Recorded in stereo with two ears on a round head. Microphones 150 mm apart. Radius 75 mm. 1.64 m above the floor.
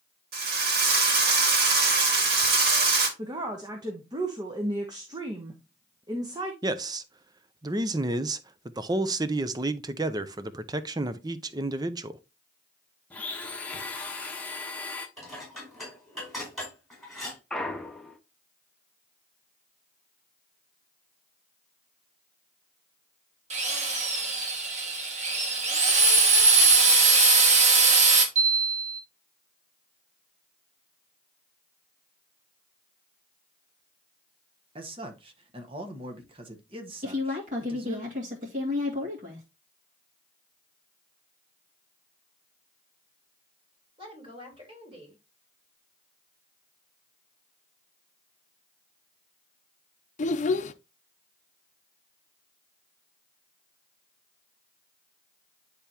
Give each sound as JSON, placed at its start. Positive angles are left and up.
{"t": 0.3, "sound": "a drill", "side_deg": -60, "distance_m": 2.0}
{"t": 3.2, "sound": "a woman speaking", "side_deg": -25, "distance_m": 1.0}
{"t": 6.6, "sound": "a man speaking", "side_deg": -25, "distance_m": 0.5}
{"t": 13.1, "sound": "a blender", "side_deg": 10, "distance_m": 1.1}
{"t": 15.2, "sound": "dishes clattering", "side_deg": 0, "distance_m": 5.0}
{"t": 17.5, "sound": "a clunk", "side_deg": 5, "distance_m": 0.8}
{"t": 23.5, "sound": "a drill", "side_deg": -45, "distance_m": 1.4}
{"t": 28.4, "sound": "a chime", "side_deg": -45, "distance_m": 1.7}
{"t": 34.8, "sound": "a man speaking", "side_deg": -35, "distance_m": 1.2}
{"t": 37.0, "sound": "a woman speaking", "side_deg": -50, "distance_m": 1.9}
{"t": 44.0, "sound": "a woman speaking", "side_deg": -30, "distance_m": 4.0}
{"t": 50.2, "sound": "a child speaking", "side_deg": 45, "distance_m": 0.6}